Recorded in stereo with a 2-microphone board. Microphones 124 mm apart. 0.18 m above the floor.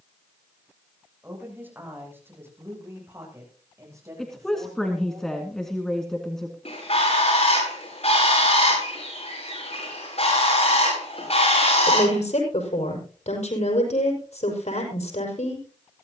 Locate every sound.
1.2 s a woman speaking: 15° right (ahead or behind), 9 m; by 5.2 s 30° right (ahead or behind), 9.5 m
4.2 s a woman speaking: 5° left (ahead or behind), 2 m
6.7 s a bird: 60° left (ahead or behind), 9.5 m
11.9 s a woman speaking: 75° left (ahead or behind), 5.5 m